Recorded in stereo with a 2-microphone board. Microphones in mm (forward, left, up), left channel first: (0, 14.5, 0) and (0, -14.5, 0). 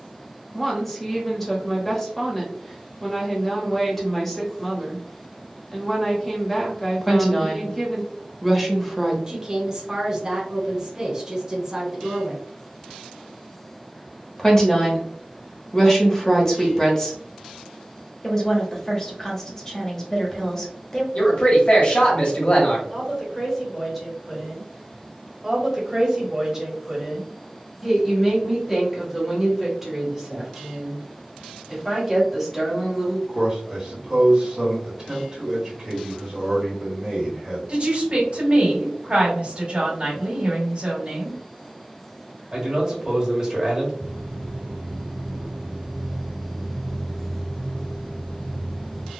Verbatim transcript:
Once he even took my best bonnet when I had gone away to my sick mother. And when I came back, I found he had given... Russian fried. She came as far as that open space just inside the doorway. twenty-nine. Russian fried sweetbreads. It was one of the first of Constance Channing's bitter pills. They... You were a pretty fair shot, Mister Glenarm. All but the crazy boy Jake put in. All but the crazy boy Jake put in. Hey, you make me think of the winged victory this afternoon. If I get this darling little... Of course, I suppose some attempt to educate you has already been made. Had... Did you speak to me? Cried Mister John Knightley, hearing his own name. I do not suppose that Mister Adam...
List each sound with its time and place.
0.5 s a woman speaking: 10° left (ahead or behind), 1.0 m
7.0 s a woman speaking: 5° left (ahead or behind), 0.8 m
9.3 s a woman speaking: 20° right (ahead or behind), 1.0 m
14.4 s a woman speaking: 20° left (ahead or behind), 1.0 m
18.2 s a woman speaking: 20° left (ahead or behind), 0.9 m
21.1 s a man speaking: 45° left (ahead or behind), 1.1 m
22.9 s a woman speaking: centre (ahead or behind), 1.4 m
25.4 s a woman speaking: 15° right (ahead or behind), 1.4 m
27.8 s a woman speaking: 5° right (ahead or behind), 1.3 m
33.3 s a man speaking: 25° right (ahead or behind), 1.3 m
37.7 s a woman speaking: 45° right (ahead or behind), 1.9 m
42.5 s a man speaking: 20° right (ahead or behind), 1.4 m
44.0 s footsteps: 60° right (ahead or behind), 1.7 m; by 49.1 s 60° left (ahead or behind), 1.5 m